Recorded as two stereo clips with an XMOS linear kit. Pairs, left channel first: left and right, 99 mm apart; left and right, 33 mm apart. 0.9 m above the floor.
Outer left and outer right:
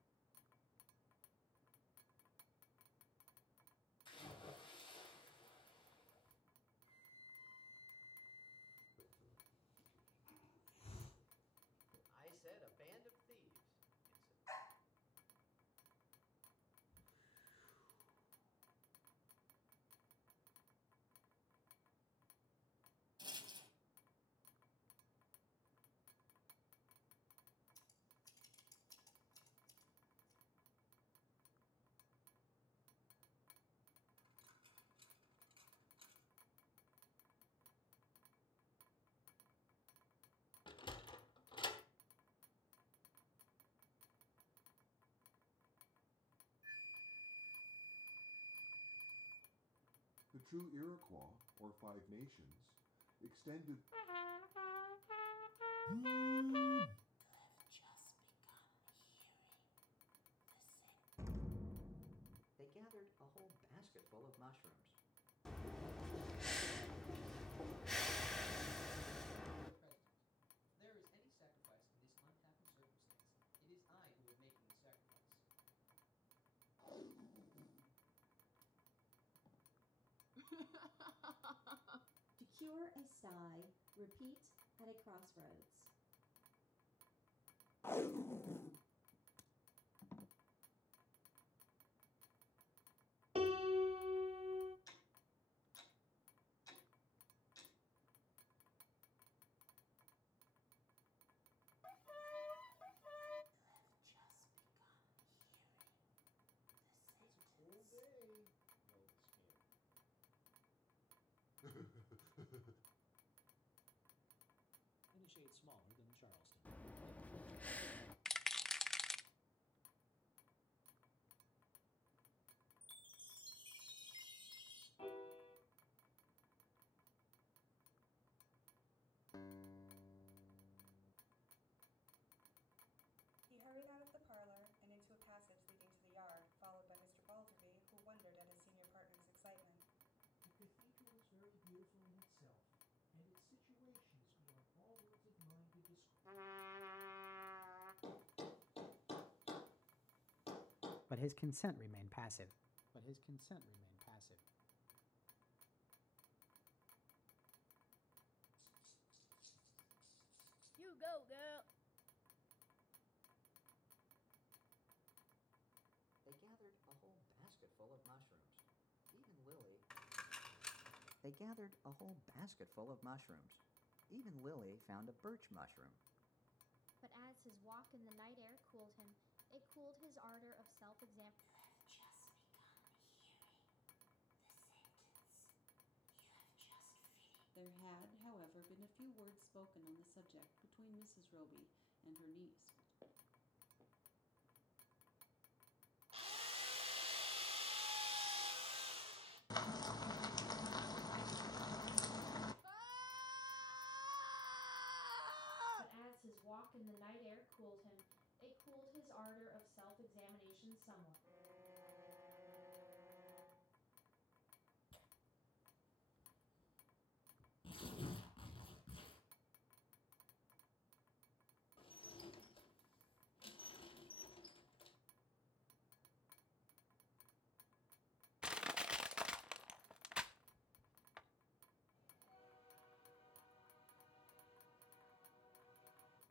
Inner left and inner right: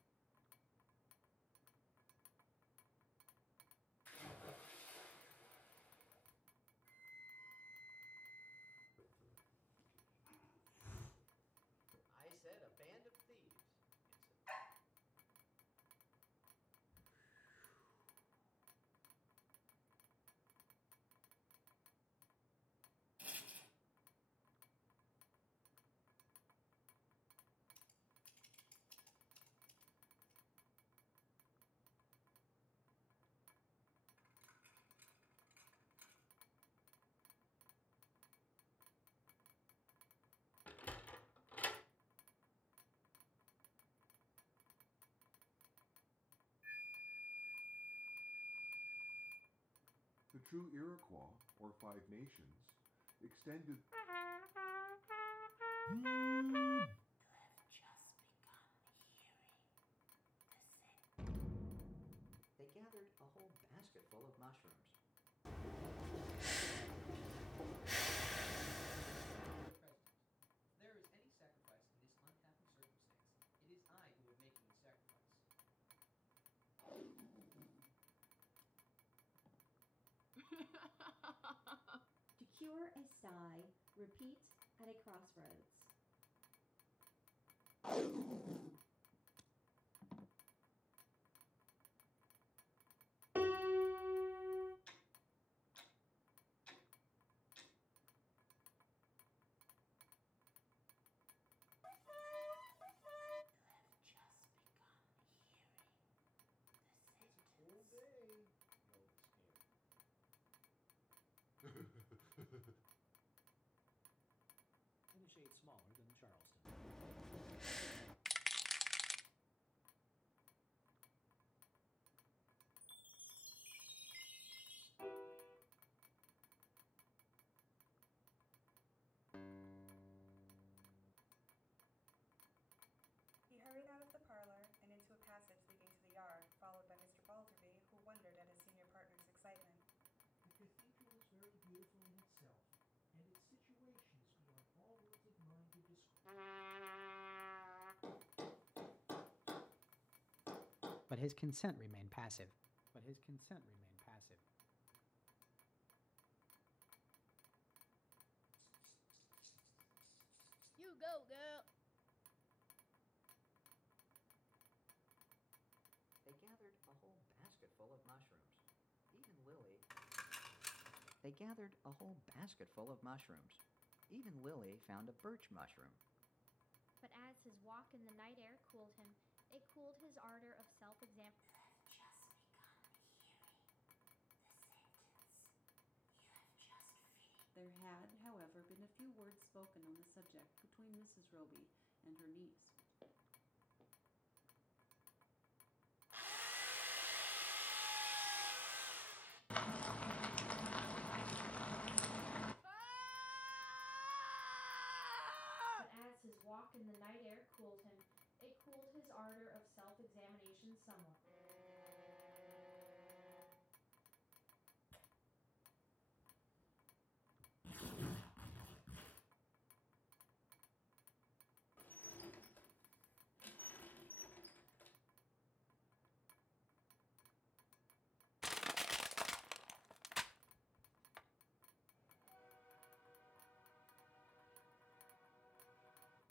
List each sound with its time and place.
4.0 s a splash: 55° left (ahead or behind), 5.5 m
6.8 s a flute: 75° left (ahead or behind), 2.5 m
9.0 s a hiss: 80° left, 5 m
12.1 s a man speaking: centre (ahead or behind), 4.5 m
14.5 s a dog barking: 30° left (ahead or behind), 2.5 m
16.9 s a whoosh: 85° left, 8.5 m
23.2 s a rattle: 45° right (ahead or behind), 2.5 m
27.8 s scissors: 40° left (ahead or behind), 2.0 m
34.2 s a dropped coin: 60° right (ahead or behind), 4 m
40.7 s a sliding door: 50° left (ahead or behind), 1.4 m
46.6 s a flute: 45° right (ahead or behind), 0.8 m
50.3 s a man speaking: 55° right (ahead or behind), 1.5 m
53.9 s a trumpet: 60° left (ahead or behind), 0.5 m
55.9 s a phone buzzing: 45° right (ahead or behind), 1.8 m
57.2 s whispering: 55° left (ahead or behind), 1.3 m
61.2 s an explosion: 30° right (ahead or behind), 0.6 m
62.6 s a man speaking: 5° right (ahead or behind), 3.5 m
65.5 s breathing: 5° left (ahead or behind), 1.8 m
69.8 s a man speaking: 45° left (ahead or behind), 6.5 m
76.8 s tape being pulled: 40° left (ahead or behind), 1.3 m
80.4 s laughter: 40° right (ahead or behind), 1.3 m
82.4 s a woman speaking: 45° right (ahead or behind), 2.0 m
87.8 s tape being pulled: 25° left (ahead or behind), 0.7 m
93.3 s a piano: 75° right (ahead or behind), 1.4 m
94.9 s ticking: 35° left (ahead or behind), 4.5 m
101.8 s a violin: 10° left (ahead or behind), 0.6 m
103.5 s whispering: 35° right (ahead or behind), 1.2 m
107.2 s a man speaking: 50° left (ahead or behind), 5.5 m
111.6 s laughter: 35° left (ahead or behind), 3 m
115.1 s a man speaking: 75° left (ahead or behind), 2.5 m
116.7 s breathing: 15° left (ahead or behind), 1.0 m
118.2 s a rattle: 5° left (ahead or behind), 0.6 m
122.8 s a chime: 50° right (ahead or behind), 1.8 m
125.0 s a piano: 70° left (ahead or behind), 4.5 m
129.3 s a guitar: 35° left (ahead or behind), 0.5 m
133.5 s a woman speaking: 65° right (ahead or behind), 4.5 m
140.4 s a man speaking: 50° left (ahead or behind), 8 m
146.2 s a trumpet: 30° right (ahead or behind), 2.0 m
148.0 s a thud: 80° left, 8 m
151.1 s a man speaking: 25° left (ahead or behind), 0.6 m
152.9 s a man speaking: 50° left (ahead or behind), 1.0 m
158.6 s a dropped coin: 55° left (ahead or behind), 8 m
160.8 s a child speaking: 20° left (ahead or behind), 0.5 m
166.2 s a man speaking: 50° right (ahead or behind), 3 m
169.9 s a dropped coin: 5° left (ahead or behind), 1.0 m
171.2 s a man speaking: 30° right (ahead or behind), 0.9 m
177.0 s a woman speaking: 40° right (ahead or behind), 1.4 m
181.4 s whispering: 75° left (ahead or behind), 6.5 m
187.6 s a woman speaking: 65° left (ahead or behind), 2.5 m
193.0 s footsteps: 25° right (ahead or behind), 1.9 m
196.1 s a drill: 80° right, 2.5 m
199.5 s frying: 40° left (ahead or behind), 1.0 m
202.6 s a shout: 45° right (ahead or behind), 1.3 m
205.8 s a woman speaking: 65° left (ahead or behind), 4.5 m
211.2 s a violin: 25° right (ahead or behind), 1.2 m
214.9 s tearing paper: 60° left (ahead or behind), 3 m
221.8 s dishes clattering: 60° left (ahead or behind), 1.1 m
228.4 s crushing: 10° right (ahead or behind), 0.8 m
231.9 s a bell: 80° left, 5.5 m